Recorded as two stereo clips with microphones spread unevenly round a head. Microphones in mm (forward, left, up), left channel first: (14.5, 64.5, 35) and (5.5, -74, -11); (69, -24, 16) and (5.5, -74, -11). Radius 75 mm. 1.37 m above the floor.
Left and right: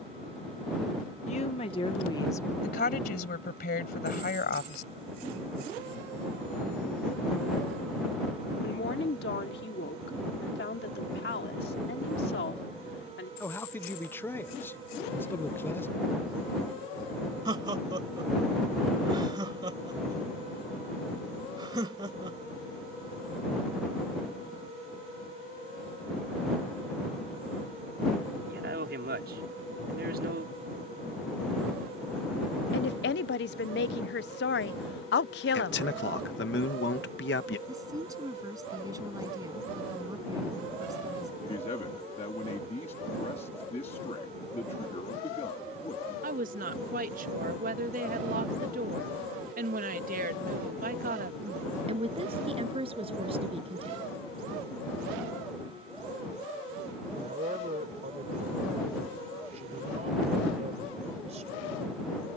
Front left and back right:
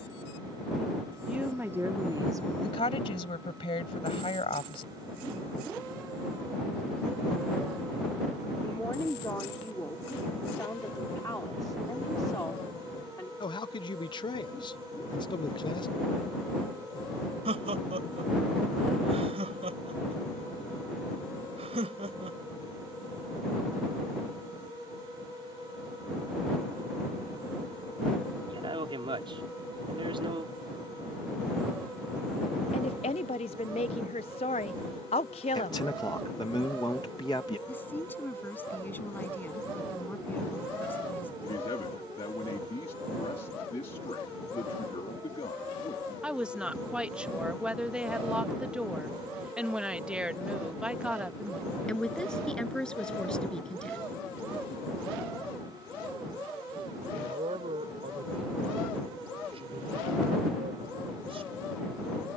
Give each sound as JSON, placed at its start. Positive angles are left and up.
{"t": 1.3, "sound": "a woman speaking", "azimuth_deg": 135}
{"t": 2.6, "sound": "a woman speaking", "azimuth_deg": 65}
{"t": 8.6, "sound": "a woman speaking", "azimuth_deg": 110}
{"t": 13.4, "sound": "a man speaking", "azimuth_deg": 5}
{"t": 17.4, "sound": "laughter", "azimuth_deg": -160}
{"t": 28.5, "sound": "a man speaking", "azimuth_deg": -120}
{"t": 32.7, "sound": "a woman speaking", "azimuth_deg": 75}
{"t": 35.5, "sound": "a man speaking", "azimuth_deg": 105}
{"t": 37.7, "sound": "a woman speaking", "azimuth_deg": -25}
{"t": 41.4, "sound": "a man speaking", "azimuth_deg": 35}
{"t": 46.2, "sound": "a woman speaking", "azimuth_deg": -60}
{"t": 51.9, "sound": "a woman speaking", "azimuth_deg": -40}
{"t": 57.1, "sound": "a man speaking", "azimuth_deg": -145}